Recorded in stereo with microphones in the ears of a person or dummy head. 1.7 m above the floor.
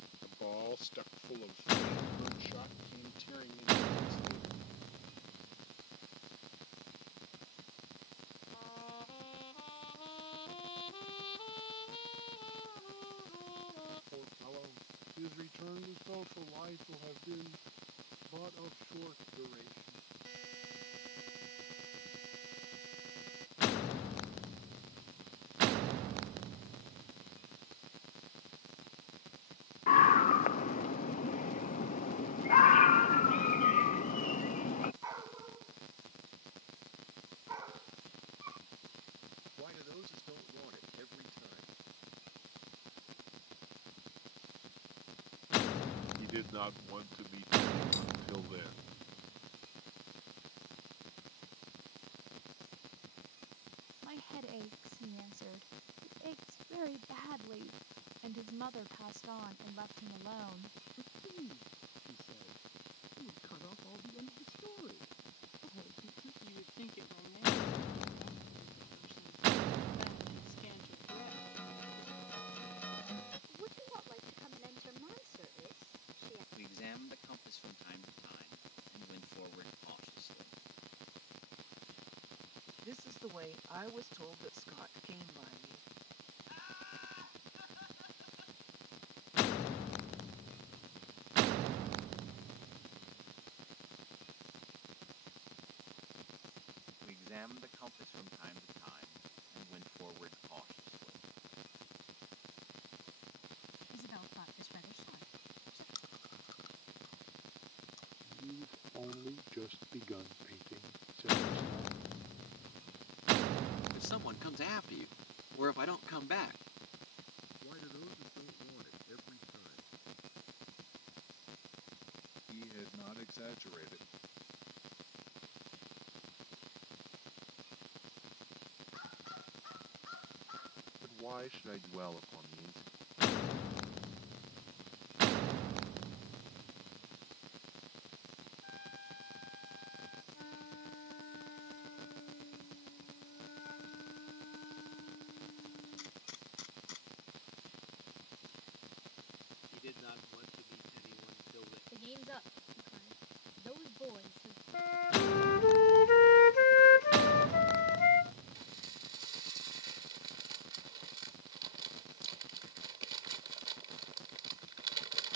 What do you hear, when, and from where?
0.2 s a man speaking: 60° left (ahead or behind); by 4.6 s 25° left (ahead or behind)
8.5 s a trumpet: 30° left (ahead or behind)
14.1 s a man speaking: 45° right (ahead or behind)
20.2 s a buzzer: 55° right (ahead or behind)
29.9 s a scream: 45° left (ahead or behind)
35.0 s a dog barking: 20° right (ahead or behind)
39.6 s a man speaking: 80° right
46.2 s a man speaking: 25° right (ahead or behind)
47.9 s cutlery clinking: 15° left (ahead or behind)
54.0 s a woman speaking: 70° right (ahead or behind)
61.0 s a man speaking: 25° left (ahead or behind)
66.4 s a woman speaking: 45° left (ahead or behind)
71.1 s a guitar: 10° left (ahead or behind)
73.5 s a woman speaking: 15° right (ahead or behind)
76.5 s a man speaking: 55° left (ahead or behind)
82.8 s a woman speaking: 10° right (ahead or behind)
86.5 s laughter: 85° left
97.0 s a man speaking: 10° right (ahead or behind)
103.9 s a woman speaking: 60° left (ahead or behind)
106.0 s chewing: 25° left (ahead or behind)
108.2 s a man speaking: 10° right (ahead or behind)
114.0 s a man speaking: 80° left
117.6 s a man speaking: 85° left
122.5 s a man speaking: 15° left (ahead or behind)
128.9 s a dog barking: 85° left
131.0 s a man speaking: 5° right (ahead or behind)
138.6 s a trumpet: 80° left
140.3 s a flute: 60° left (ahead or behind)
146.0 s a gunshot: 75° left (ahead or behind)
149.7 s a man speaking: 50° left (ahead or behind)
151.9 s a woman speaking: 5° left (ahead or behind)
154.7 s a flute: 55° left (ahead or behind)
158.6 s dishes clattering: 25° right (ahead or behind)